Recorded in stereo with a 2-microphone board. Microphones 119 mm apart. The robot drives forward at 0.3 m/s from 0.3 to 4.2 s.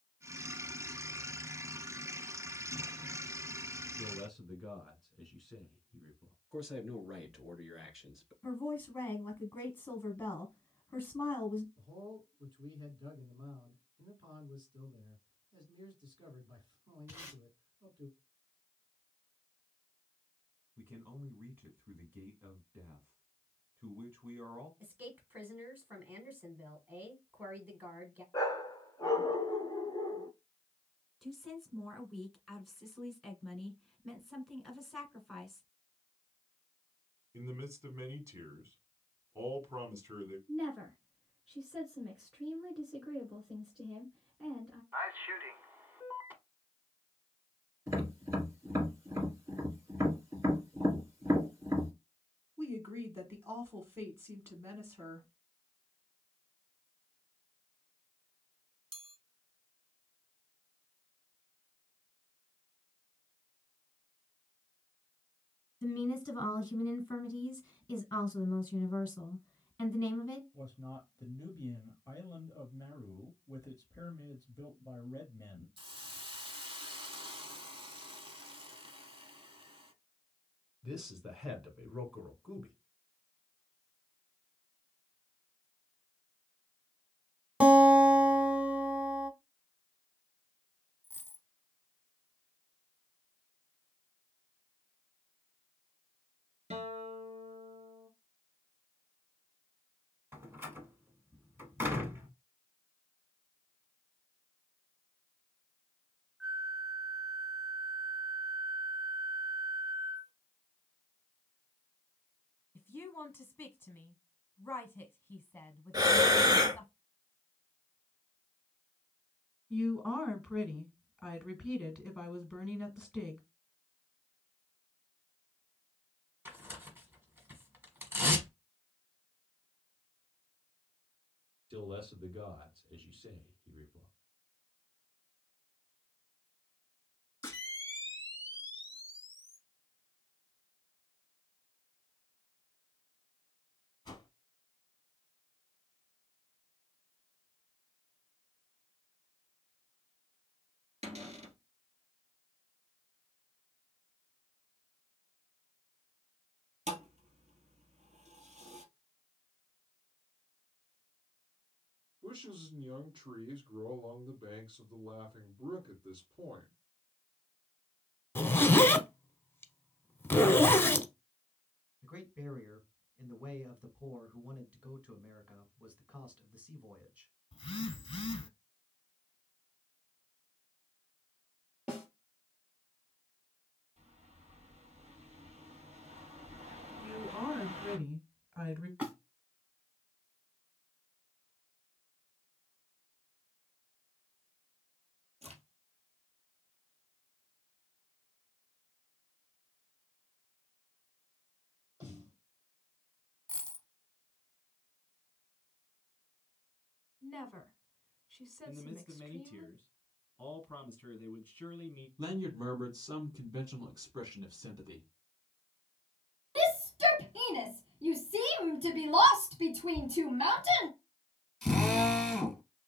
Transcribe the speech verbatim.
You're less of the gods, as you say, he replied. Of course I have no right to order your actions, but... Her voice rang like a great silver bell. Her smile was... The hole which we had dug in the mound in the pond was still there, as Mears discovered by falling into it up to... We can only reach it through the gate of death, to which we are all... Escaped prisoners from Andersonville, eh? Queried the guard. Two cents more a week out of Cicely's egg money meant something of a sacrifice. In the midst of many tears, Paul promised her that... Never. She said some extremely disagreeable things to him, and... I... Nice shooting. We agreed that the awful fate seemed to menace her. The meanest of all human infirmities is also the most universal, and the name of it was not the Nubian island of Nauru, with its pyramids built by red men. This is the head of a Rokurokubi. If you want to speak to me, write it, he said. With You are pretty. I'd repeat it if I was burning at the stake. Still less of the gods, as you say, he replied. Bushes and young trees grow along the banks of the Laughing Brook at this point. The great barrier in the way of the poor who wanted to go to America was the cost of the sea voyage. You are pretty. I'd re- Never. She said in the midst of many tears, all promised her they would surely meet. Lanyard murmured some conventional expression of sympathy. Mister Penis, you seem to be lost between two mountains.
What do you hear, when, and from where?
4.0 s a man speaking: 5° left (ahead or behind), 1.5 m; by 6.3 s centre (ahead or behind), 1.5 m
6.5 s a man speaking: 5° right (ahead or behind), 2 m
8.4 s a woman speaking: 15° left (ahead or behind), 1.3 m
11.8 s a man speaking: 40° right (ahead or behind), 2.5 m
17.1 s tape being pulled: 20° right (ahead or behind), 3 m
20.8 s a man speaking: 15° right (ahead or behind), 1.2 m
24.8 s a woman speaking: 15° right (ahead or behind), 1.5 m
28.3 s a dog barking: 30° left (ahead or behind), 0.7 m
31.2 s a woman speaking: centre (ahead or behind), 1.7 m
37.3 s a man speaking: 25° right (ahead or behind), 1.1 m
40.5 s a woman speaking: 5° right (ahead or behind), 2 m
44.9 s a man speaking: 20° right (ahead or behind), 1.0 m
47.9 s tapping: 25° right (ahead or behind), 2.5 m
52.6 s a woman speaking: 20° right (ahead or behind), 1.8 m
58.9 s a chime: 55° right (ahead or behind), 0.5 m
65.8 s a woman speaking: 20° left (ahead or behind), 1.0 m
70.5 s a man speaking: 25° left (ahead or behind), 3 m
75.8 s a hiss: 45° right (ahead or behind), 0.6 m
80.8 s a man speaking: 5° right (ahead or behind), 2 m
87.6 s a guitar: 10° right (ahead or behind), 0.8 m
91.0 s a dropped coin: 20° left (ahead or behind), 0.7 m
96.7 s a guitar: 65° right (ahead or behind), 1.2 m
100.3 s a door slam: 20° right (ahead or behind), 1.3 m
106.4 s a flute: 5° right (ahead or behind), 0.6 m
112.8 s a woman speaking: 20° left (ahead or behind), 1.0 m
115.9 s breathing: 35° right (ahead or behind), 0.8 m
119.7 s a woman speaking: 5° right (ahead or behind), 1.7 m
126.5 s tearing paper: 20° right (ahead or behind), 1.3 m
131.7 s a man speaking: 50° right (ahead or behind), 2 m
137.4 s a camera shutter: 20° left (ahead or behind), 2.5 m
144.1 s a whoosh: 35° left (ahead or behind), 0.8 m
151.0 s a cupboard door: 65° right (ahead or behind), 1.5 m
156.9 s a thud: 75° right (ahead or behind), 1.2 m
162.2 s a man speaking: 45° right (ahead or behind), 1.6 m
168.3 s a zipper: 20° left (ahead or behind), 0.6 m
172.0 s a man speaking: 10° right (ahead or behind), 1.2 m
177.5 s a phone buzzing: 50° left (ahead or behind), 0.5 m
181.9 s a snare drum: 10° right (ahead or behind), 2.5 m
184.0 s a bird: 75° right (ahead or behind), 1.5 m
187.0 s a woman speaking: 10° right (ahead or behind), 1.4 m
189.0 s a splash: 15° right (ahead or behind), 1.6 m
195.4 s a crack: 65° right (ahead or behind), 1.7 m
202.0 s a snare drum: 15° right (ahead or behind), 3 m
203.5 s a dropped coin: 10° left (ahead or behind), 0.5 m
207.2 s a woman speaking: centre (ahead or behind), 1.1 m
208.7 s a man speaking: 15° left (ahead or behind), 1.5 m
212.2 s a man speaking: 35° right (ahead or behind), 1.4 m
216.6 s a shout: 55° right (ahead or behind), 2 m
221.6 s a drill: centre (ahead or behind), 1.9 m